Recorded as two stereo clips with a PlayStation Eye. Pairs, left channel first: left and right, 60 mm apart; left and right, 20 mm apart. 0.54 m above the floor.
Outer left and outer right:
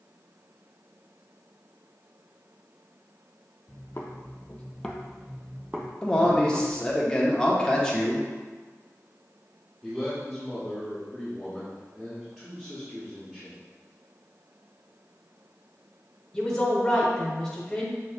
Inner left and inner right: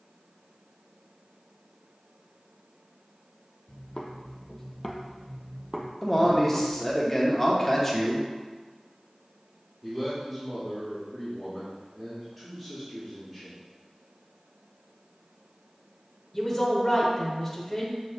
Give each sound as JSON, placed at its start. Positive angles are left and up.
{"t": 3.7, "sound": "footsteps", "side_deg": 50, "distance_m": 1.1}
{"t": 6.0, "sound": "a man speaking", "side_deg": 15, "distance_m": 0.9}
{"t": 9.8, "sound": "a man speaking", "side_deg": -10, "distance_m": 1.2}
{"t": 16.3, "sound": "a woman speaking", "side_deg": 10, "distance_m": 1.5}